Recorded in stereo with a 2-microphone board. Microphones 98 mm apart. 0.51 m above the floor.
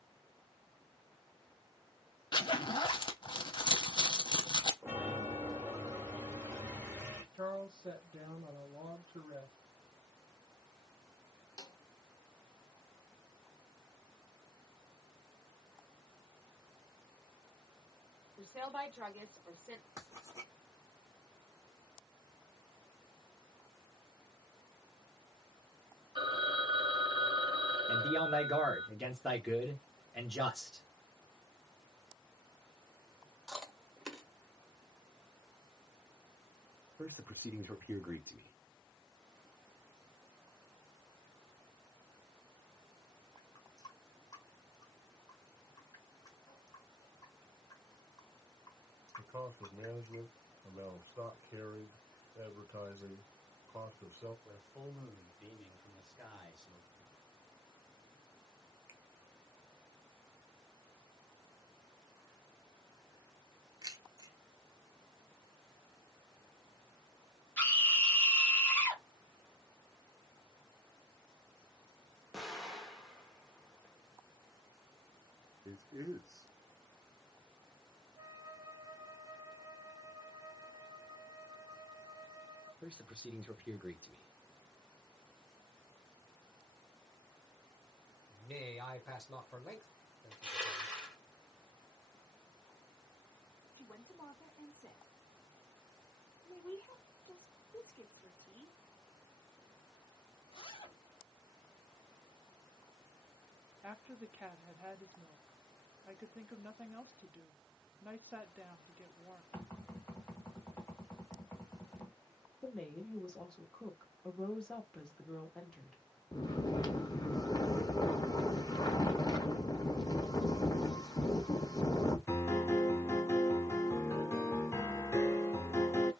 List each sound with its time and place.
2.3 s a zipper: 55° left (ahead or behind), 0.7 m
4.8 s a chime: 25° right (ahead or behind), 1.6 m
7.3 s a woman speaking: 50° right (ahead or behind), 1.6 m
11.6 s a snare drum: 45° left (ahead or behind), 0.7 m
18.4 s a woman speaking: 10° right (ahead or behind), 1.6 m
20.0 s writing: 35° right (ahead or behind), 1.7 m
26.1 s a phone ringing: 55° right (ahead or behind), 1.4 m
27.9 s a man speaking: 5° right (ahead or behind), 1.1 m
33.5 s chewing: 5° right (ahead or behind), 1.2 m
37.0 s a man speaking: 20° right (ahead or behind), 0.9 m
43.4 s a running tap: 35° left (ahead or behind), 1.1 m
49.2 s a man speaking: 30° right (ahead or behind), 1.4 m
54.5 s a man speaking: 5° right (ahead or behind), 1.9 m
58.9 s a finger snap: 30° right (ahead or behind), 0.6 m
63.8 s keys jangling: 40° right (ahead or behind), 0.6 m
67.6 s a scream: 15° left (ahead or behind), 1.0 m
72.3 s an explosion: centre (ahead or behind), 1.2 m
75.7 s a man speaking: 35° right (ahead or behind), 0.8 m
78.2 s a flute: 35° right (ahead or behind), 0.7 m
82.8 s a man speaking: 10° right (ahead or behind), 0.9 m
88.3 s a man speaking: centre (ahead or behind), 1.4 m
90.3 s crushing: 10° right (ahead or behind), 1.6 m
93.7 s a woman speaking: 20° left (ahead or behind), 1.2 m
100.5 s a zipper: 55° left (ahead or behind), 1.1 m
103.8 s a woman speaking: 15° right (ahead or behind), 0.8 m
109.5 s knocking: 15° left (ahead or behind), 1.6 m
112.6 s a woman speaking: 5° left (ahead or behind), 1.5 m
116.3 s snoring: 40° left (ahead or behind), 0.9 m
122.3 s a piano: 25° left (ahead or behind), 0.7 m